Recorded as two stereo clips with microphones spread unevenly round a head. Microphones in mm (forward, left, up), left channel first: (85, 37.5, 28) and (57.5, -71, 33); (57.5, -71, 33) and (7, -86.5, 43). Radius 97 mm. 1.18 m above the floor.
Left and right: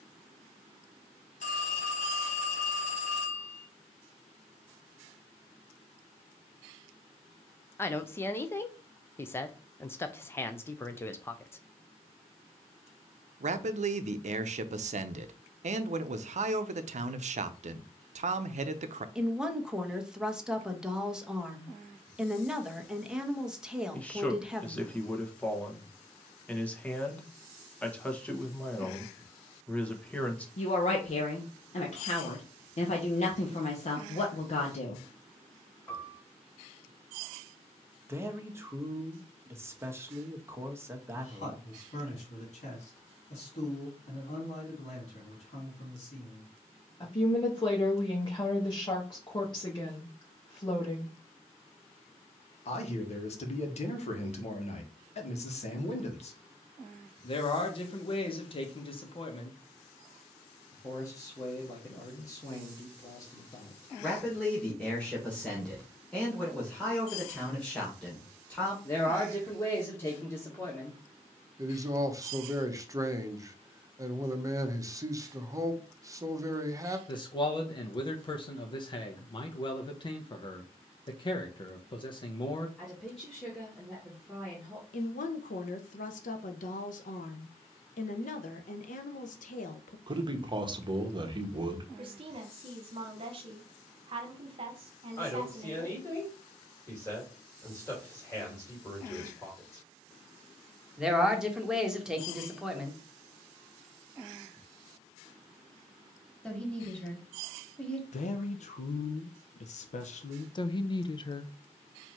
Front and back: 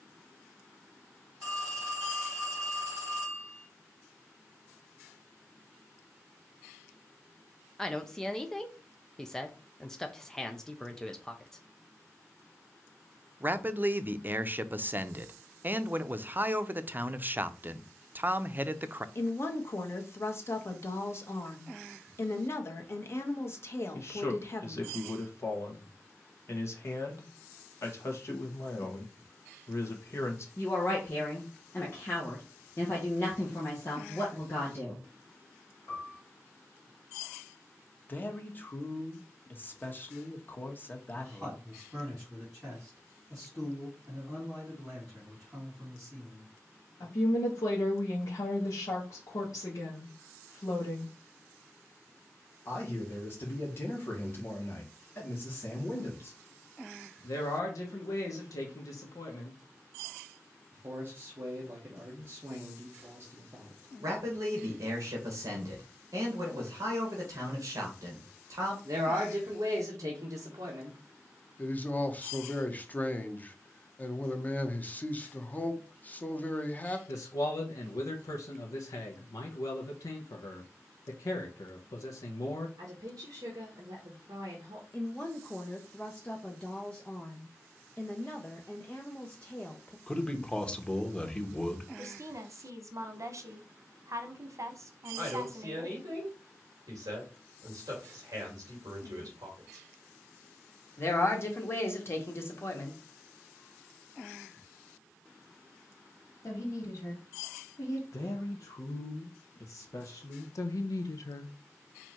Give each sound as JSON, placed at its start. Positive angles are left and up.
{"t": 1.4, "sound": "a phone ringing", "azimuth_deg": 110, "distance_m": 2.5}
{"t": 7.8, "sound": "a woman speaking", "azimuth_deg": 55, "distance_m": 0.5}
{"t": 13.4, "sound": "a man speaking", "azimuth_deg": -105, "distance_m": 0.6}
{"t": 19.1, "sound": "a woman speaking", "azimuth_deg": -20, "distance_m": 1.2}
{"t": 23.9, "sound": "a man speaking", "azimuth_deg": 0, "distance_m": 1.3}
{"t": 30.6, "sound": "a woman speaking", "azimuth_deg": 70, "distance_m": 1.0}
{"t": 35.9, "sound": "a piano", "azimuth_deg": 0, "distance_m": 2.0}
{"t": 38.1, "sound": "a man speaking", "azimuth_deg": -35, "distance_m": 1.2}
{"t": 41.1, "sound": "a man speaking", "azimuth_deg": 105, "distance_m": 2.5}
{"t": 47.0, "sound": "a woman speaking", "azimuth_deg": 25, "distance_m": 1.2}
{"t": 52.6, "sound": "a man speaking", "azimuth_deg": 65, "distance_m": 1.2}
{"t": 57.2, "sound": "a man speaking", "azimuth_deg": 35, "distance_m": 1.1}
{"t": 60.7, "sound": "a man speaking", "azimuth_deg": 140, "distance_m": 1.2}
{"t": 64.0, "sound": "a man speaking", "azimuth_deg": 155, "distance_m": 1.7}
{"t": 68.8, "sound": "a man speaking", "azimuth_deg": 150, "distance_m": 1.3}
{"t": 71.6, "sound": "a man speaking", "azimuth_deg": -45, "distance_m": 1.0}
{"t": 77.1, "sound": "a man speaking", "azimuth_deg": 25, "distance_m": 0.9}
{"t": 82.8, "sound": "a woman speaking", "azimuth_deg": 165, "distance_m": 1.1}
{"t": 84.9, "sound": "a woman speaking", "azimuth_deg": 95, "distance_m": 0.7}
{"t": 90.1, "sound": "a man speaking", "azimuth_deg": -55, "distance_m": 1.1}
{"t": 92.0, "sound": "a woman speaking", "azimuth_deg": -145, "distance_m": 1.0}
{"t": 95.2, "sound": "a woman speaking", "azimuth_deg": 150, "distance_m": 2.0}
{"t": 101.0, "sound": "a man speaking", "azimuth_deg": -20, "distance_m": 1.6}
{"t": 106.4, "sound": "a woman speaking", "azimuth_deg": -5, "distance_m": 2.0}
{"t": 108.1, "sound": "a man speaking", "azimuth_deg": 60, "distance_m": 0.7}
{"t": 110.5, "sound": "a woman speaking", "azimuth_deg": 25, "distance_m": 0.6}